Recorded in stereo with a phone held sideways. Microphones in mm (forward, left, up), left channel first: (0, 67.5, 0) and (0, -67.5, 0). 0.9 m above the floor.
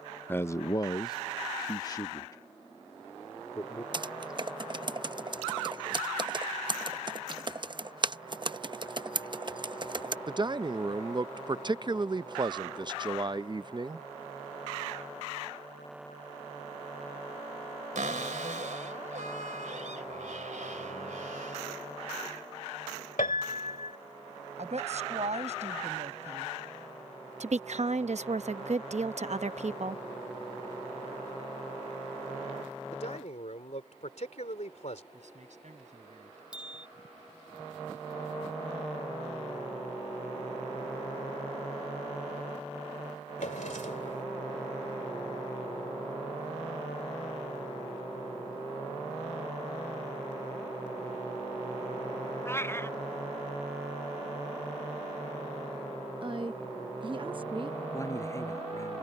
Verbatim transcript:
As it was, he shivered. The dining room looked particularly pleasant this July evening. I bet Squires did the making. To be kind is worth a good deal to other people. The dining room looked particularly pleasant. This makes everything right.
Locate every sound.
0.3 s a man speaking: 15° left (ahead or behind); by 3.8 s 25° left (ahead or behind)
3.9 s typing on a keyboard: 40° right (ahead or behind)
10.3 s a man speaking: 40° right (ahead or behind)
17.9 s a cupboard door: 85° right
23.2 s a piano: 80° left
24.6 s a woman speaking: 65° right (ahead or behind)
27.4 s a woman speaking: 65° right (ahead or behind)
32.9 s a man speaking: 65° left (ahead or behind)
35.1 s a man speaking: 70° right (ahead or behind)
36.5 s a bell: 10° right (ahead or behind)
43.4 s a drawer: 80° left
52.5 s a cat meowing: 20° left (ahead or behind)
56.2 s a woman speaking: 40° right (ahead or behind)
57.9 s a man speaking: 25° left (ahead or behind)